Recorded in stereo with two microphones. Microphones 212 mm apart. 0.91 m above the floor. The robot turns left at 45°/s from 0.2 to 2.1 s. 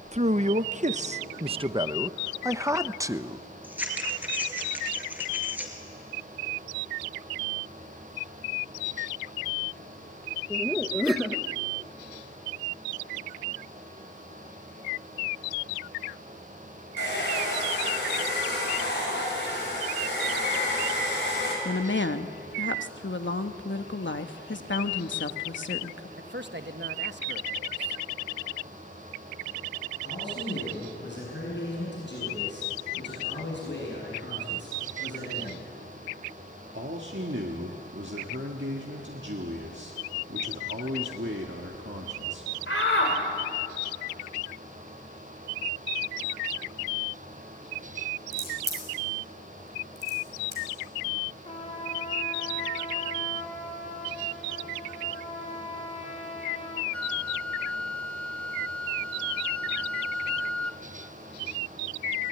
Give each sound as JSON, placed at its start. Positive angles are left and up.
{"t": 0.1, "sound": "a man speaking", "azimuth_deg": -70, "distance_m": 0.6}
{"t": 3.6, "sound": "scissors", "side_deg": -10, "distance_m": 2.5}
{"t": 10.5, "sound": "laughter", "side_deg": 0, "distance_m": 0.8}
{"t": 17.0, "sound": "a hair dryer", "side_deg": 60, "distance_m": 6.0}
{"t": 21.6, "sound": "a woman speaking", "side_deg": 65, "distance_m": 1.1}
{"t": 26.2, "sound": "a man speaking", "side_deg": -60, "distance_m": 1.1}
{"t": 30.0, "sound": "a man speaking", "side_deg": 60, "distance_m": 9.0}
{"t": 36.8, "sound": "a man speaking", "side_deg": -65, "distance_m": 1.8}
{"t": 42.7, "sound": "a shout", "side_deg": 85, "distance_m": 3.0}
{"t": 48.3, "sound": "a crack", "side_deg": 55, "distance_m": 6.0}
{"t": 51.5, "sound": "a trumpet", "side_deg": 35, "distance_m": 3.0}
{"t": 56.9, "sound": "a flute", "side_deg": 5, "distance_m": 0.6}